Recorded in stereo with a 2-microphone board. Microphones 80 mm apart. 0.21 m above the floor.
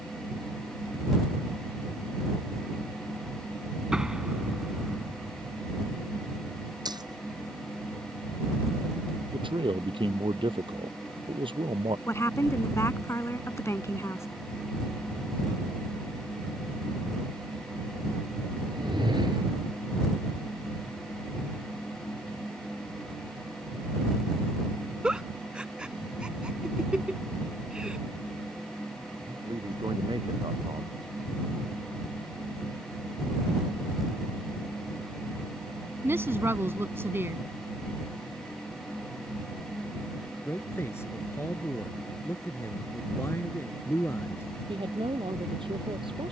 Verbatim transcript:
The trail became more difficult. It was well marked. What happened in the back parlor of the banking house? He's going to make it, huh, Tom? Missus Ruggles looked severe. The great face of Paul Board looked at him with wide and blue eyes. He had no longer the cheerful expression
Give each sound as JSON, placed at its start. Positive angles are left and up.
{"t": 3.9, "sound": "an explosion", "side_deg": -10}
{"t": 6.8, "sound": "a splash", "side_deg": -55}
{"t": 9.3, "sound": "a man speaking", "side_deg": -80}
{"t": 12.1, "sound": "a woman speaking", "side_deg": 35}
{"t": 18.7, "sound": "a whoosh", "side_deg": -60}
{"t": 25.0, "sound": "a giggle", "side_deg": -10}
{"t": 29.2, "sound": "a man speaking", "side_deg": -65}
{"t": 36.0, "sound": "a woman speaking", "side_deg": -30}
{"t": 40.5, "sound": "a man speaking", "side_deg": 30}
{"t": 44.7, "sound": "a woman speaking", "side_deg": -80}